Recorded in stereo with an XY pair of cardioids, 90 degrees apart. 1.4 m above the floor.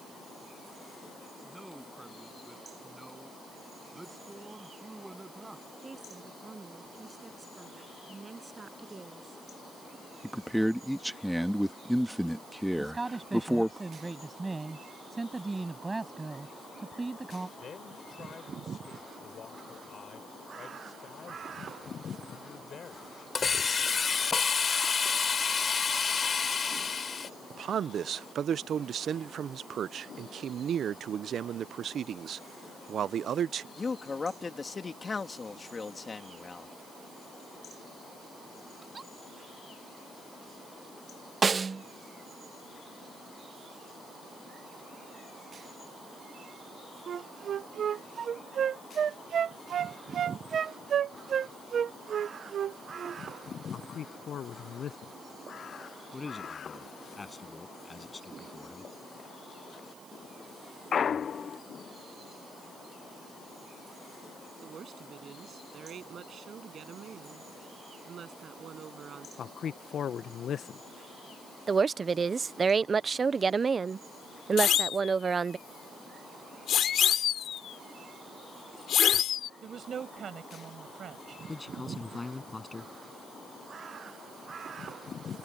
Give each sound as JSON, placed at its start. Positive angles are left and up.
{"t": 1.4, "sound": "a man speaking", "azimuth_deg": -10}
{"t": 3.9, "sound": "a man speaking", "azimuth_deg": -20}
{"t": 5.8, "sound": "a woman speaking", "azimuth_deg": -30}
{"t": 10.2, "sound": "a man speaking", "azimuth_deg": -5}
{"t": 12.8, "sound": "a man speaking", "azimuth_deg": -25}
{"t": 17.6, "sound": "a man speaking", "azimuth_deg": 55}
{"t": 23.4, "sound": "a hiss", "azimuth_deg": 40}
{"t": 27.5, "sound": "a man speaking", "azimuth_deg": -65}
{"t": 33.8, "sound": "a man speaking", "azimuth_deg": 30}
{"t": 38.8, "sound": "a giggle", "azimuth_deg": -35}
{"t": 41.4, "sound": "a snare drum", "azimuth_deg": -40}
{"t": 47.1, "sound": "a flute", "azimuth_deg": -60}
{"t": 53.7, "sound": "a man speaking", "azimuth_deg": 60}
{"t": 56.1, "sound": "a man speaking", "azimuth_deg": 25}
{"t": 60.9, "sound": "a clunk", "azimuth_deg": 50}
{"t": 64.6, "sound": "a woman speaking", "azimuth_deg": -60}
{"t": 69.4, "sound": "a man speaking", "azimuth_deg": 60}
{"t": 71.7, "sound": "a woman speaking", "azimuth_deg": -40}
{"t": 74.6, "sound": "a siren", "azimuth_deg": 70}
{"t": 79.6, "sound": "a woman speaking", "azimuth_deg": -60}
{"t": 81.5, "sound": "a man speaking", "azimuth_deg": 20}